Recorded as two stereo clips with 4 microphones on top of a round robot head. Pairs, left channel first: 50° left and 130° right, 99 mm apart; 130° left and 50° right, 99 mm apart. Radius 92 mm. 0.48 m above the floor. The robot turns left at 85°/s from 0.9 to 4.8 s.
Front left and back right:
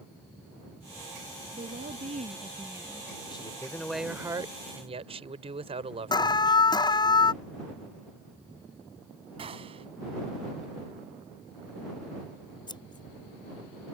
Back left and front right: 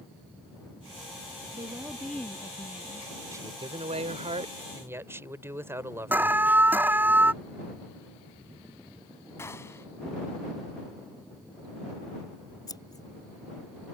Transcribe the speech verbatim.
the well-being of man. She had given away her heart, and yet she would do without a lover.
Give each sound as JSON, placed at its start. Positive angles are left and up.
{"t": 1.5, "sound": "a woman speaking", "azimuth_deg": -95}
{"t": 3.3, "sound": "a man speaking", "azimuth_deg": 10}
{"t": 6.1, "sound": "an alarm", "azimuth_deg": 20}
{"t": 9.4, "sound": "a gunshot", "azimuth_deg": -165}
{"t": 12.7, "sound": "scissors", "azimuth_deg": 85}